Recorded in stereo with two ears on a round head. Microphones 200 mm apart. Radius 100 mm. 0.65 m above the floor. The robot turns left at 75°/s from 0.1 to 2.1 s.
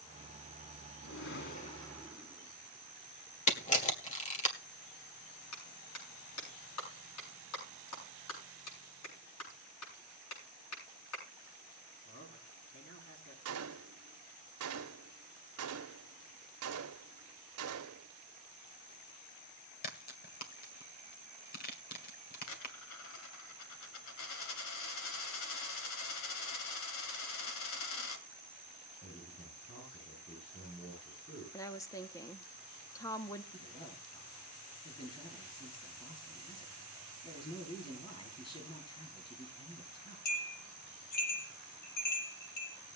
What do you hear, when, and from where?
1.0 s a whoosh: 80° left, 1.7 m; by 2.5 s straight ahead, 1.7 m
3.5 s a camera shutter: 35° left (ahead or behind), 1.7 m
5.5 s a clap: 80° left, 7.5 m
12.1 s a man speaking: 45° left (ahead or behind), 5 m
13.4 s a gunshot: 75° right (ahead or behind), 1.0 m
19.8 s a crack: 45° left (ahead or behind), 1.8 m
22.5 s a dropped coin: 65° left (ahead or behind), 1.6 m
29.0 s a man speaking: 35° left (ahead or behind), 8.5 m
31.5 s a woman speaking: 15° left (ahead or behind), 0.7 m
33.5 s a man speaking: 30° left (ahead or behind), 5 m
40.2 s a bell: 45° left (ahead or behind), 5 m